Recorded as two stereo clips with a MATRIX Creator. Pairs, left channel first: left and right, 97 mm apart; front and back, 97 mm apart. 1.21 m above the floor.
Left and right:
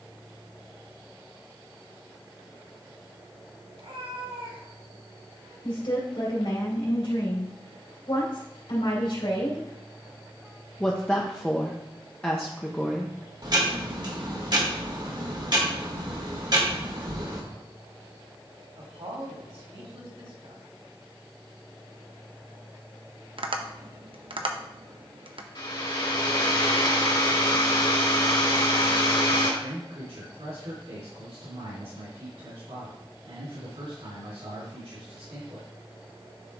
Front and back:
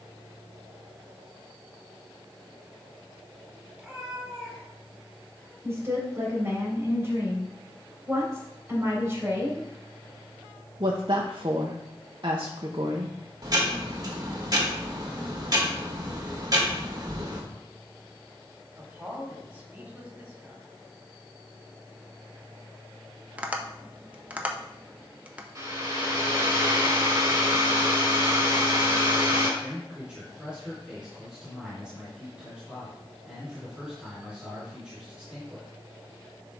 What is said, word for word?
He stood like a man in a dream. What? Am I betrayed? What's that for? Asked Grigori. Appalled and speechless this time. Frank Kuchar pressed her face close to mine as my feet touched bottom, and for the first time I saw her features distinctly.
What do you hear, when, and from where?
3.8 s a cat meowing: 100° right, 1.8 m; by 5.5 s 80° right, 4.5 m
5.6 s a woman speaking: 115° left, 3 m
10.8 s a woman speaking: 165° left, 0.8 m
13.4 s ticking: 130° right, 1.3 m
18.8 s a man speaking: 105° right, 2.5 m
23.4 s tapping: 105° right, 0.7 m
25.6 s a hair dryer: 125° left, 3 m
29.6 s a man speaking: 100° right, 3.5 m